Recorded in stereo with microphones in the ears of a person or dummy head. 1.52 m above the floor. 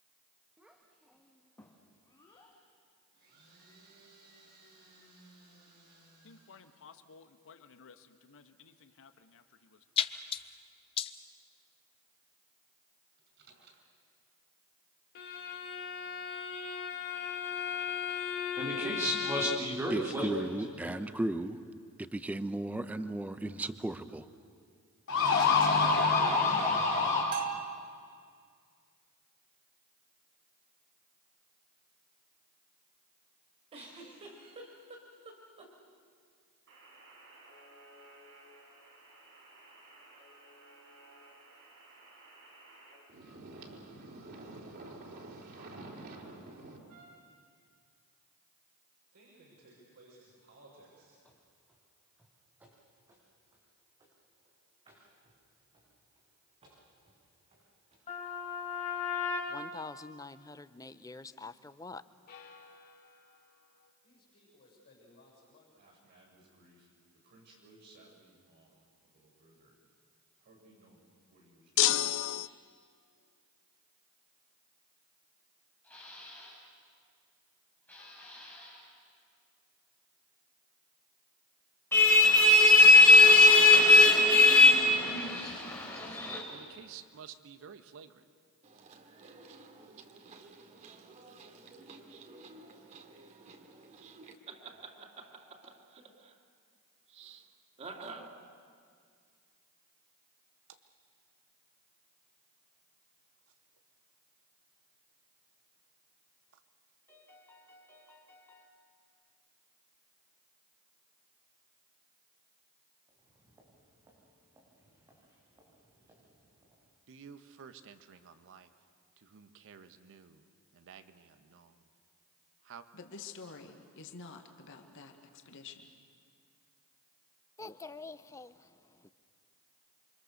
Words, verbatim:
It seemed quite impossible and quite uninteresting to imagine anything happening after he was... And the case was the very It grew and grew. It became more and more insupportable. one thousand nine hundred eight years after what? These people are spending lots of money. Half mad with grief, the prince rode sadly on a little further, hardly knowing what he was doing. The case must be very flagrant. To you first entering on life, to whom care is new and agony unknown, how... But this story is not about that expedition. Victory failed.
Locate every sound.
0.6 s a child speaking: 5° right (ahead or behind), 1.3 m; by 2.6 s 25° left (ahead or behind), 2 m
3.1 s a blender: 50° right (ahead or behind), 6 m
6.2 s a man speaking: 70° left (ahead or behind), 1.4 m
10.0 s a splash: 30° left (ahead or behind), 1.0 m
13.2 s a microwave: 60° right (ahead or behind), 5.5 m
15.2 s a violin: 50° left (ahead or behind), 1.0 m
18.6 s a man speaking: 10° right (ahead or behind), 4.5 m
19.9 s a man speaking: 5° right (ahead or behind), 0.9 m
25.1 s a siren: 70° left (ahead or behind), 3.5 m; by 27.2 s 35° left (ahead or behind), 5 m
27.3 s a bell: 45° right (ahead or behind), 1.0 m
33.7 s a giggle: 30° right (ahead or behind), 2.5 m
36.7 s a buzzer: 65° right (ahead or behind), 6 m
43.1 s snoring: 55° right (ahead or behind), 4 m
46.9 s a trumpet: 80° right, 8.5 m
49.1 s a man speaking: 85° right, 6.5 m
51.2 s running footsteps: 10° left (ahead or behind), 3.5 m; by 58.0 s 35° right (ahead or behind), 11.5 m
58.1 s a trumpet: 35° left (ahead or behind), 3.5 m
59.5 s a woman speaking: 20° left (ahead or behind), 0.6 m
62.3 s a bell: 50° left (ahead or behind), 2 m
64.0 s a man speaking: 50° left (ahead or behind), 7.5 m
65.8 s a man speaking: 50° right (ahead or behind), 7 m
71.8 s a chime: 70° left (ahead or behind), 0.6 m
75.8 s dishes clattering: 10° left (ahead or behind), 7 m
81.9 s a car horn: 15° left (ahead or behind), 4 m
86.5 s a man speaking: 70° right (ahead or behind), 1.3 m
88.6 s chewing: 40° right (ahead or behind), 1.9 m
94.5 s laughter: 35° right (ahead or behind), 3 m
100.7 s a splash: 70° right (ahead or behind), 1.1 m
107.1 s a piano: 15° left (ahead or behind), 3 m
113.1 s footsteps: 15° right (ahead or behind), 5 m
117.1 s a man speaking: 70° right (ahead or behind), 1.4 m
122.9 s a woman speaking: 65° left (ahead or behind), 2 m
127.6 s a child speaking: 15° left (ahead or behind), 0.6 m